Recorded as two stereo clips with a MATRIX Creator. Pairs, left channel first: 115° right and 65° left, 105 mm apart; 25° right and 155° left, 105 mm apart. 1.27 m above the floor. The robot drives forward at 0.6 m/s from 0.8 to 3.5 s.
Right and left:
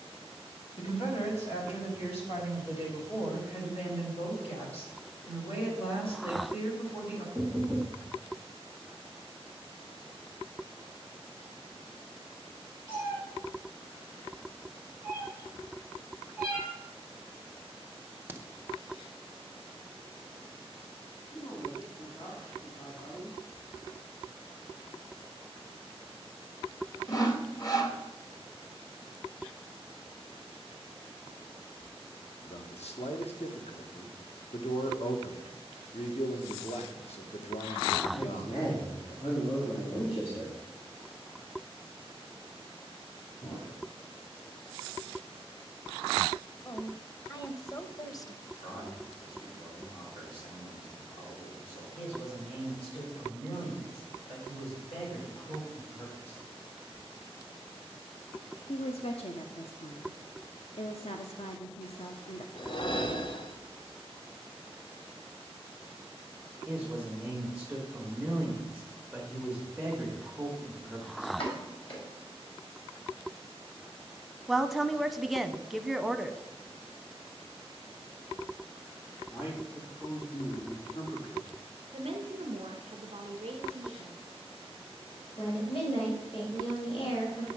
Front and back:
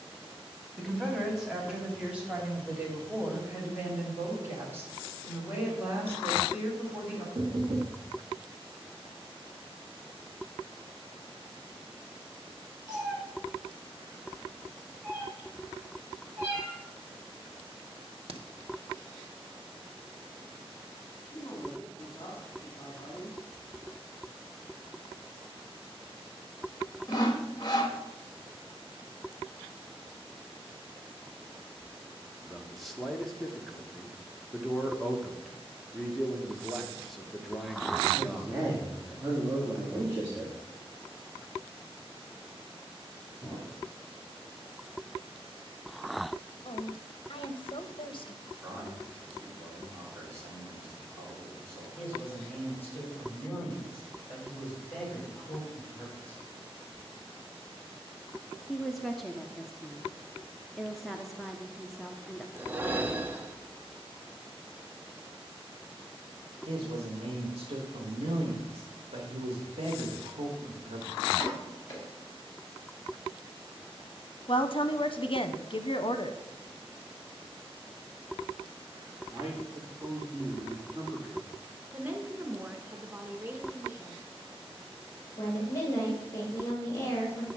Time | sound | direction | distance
0.8 | a woman speaking | 110° right | 2.5 m
7.3 | knocking | 175° left | 1.6 m
12.9 | a cat meowing | 75° right | 5 m
18.3 | a crack | 135° left | 0.7 m
21.3 | a man speaking | 75° right | 2.5 m
27.1 | sawing | 65° right | 0.9 m
32.4 | a man speaking | 110° right | 1.2 m
38.1 | a man speaking | 125° right | 2 m
43.4 | a thud | 80° right | 4 m
46.6 | a woman speaking | 60° right | 0.8 m
48.4 | a man speaking | 140° right | 2.5 m
52.0 | a man speaking | 95° right | 5 m
58.7 | a woman speaking | 115° right | 0.7 m
62.5 | a whoosh | 135° right | 0.6 m
66.7 | a man speaking | 150° left | 1.5 m
71.4 | a pop | 85° right | 2.5 m
74.5 | a woman speaking | 20° right | 0.6 m
79.3 | a man speaking | 135° right | 3 m
81.9 | a woman speaking | 90° left | 1.2 m
85.4 | a woman speaking | 80° right | 1.8 m